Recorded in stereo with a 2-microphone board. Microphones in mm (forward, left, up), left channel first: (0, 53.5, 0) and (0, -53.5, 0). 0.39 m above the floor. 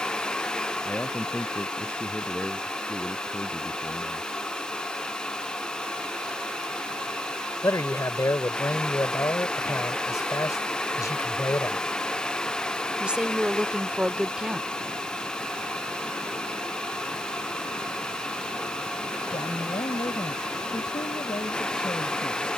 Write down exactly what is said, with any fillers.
I often think that if she had lived, she would have told you before now. The letter you have there would bring you a dollar a pound as fast as you can pay it out. You say you were looking for a good camp. Down the long way back, we turned the road to Cherry Creek.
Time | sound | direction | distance
0.8 | a man speaking | 20° left (ahead or behind) | ?
7.6 | a man speaking | 30° left (ahead or behind) | ?
13.0 | a woman speaking | 10° right (ahead or behind) | ?
19.3 | a woman speaking | 50° left (ahead or behind) | ?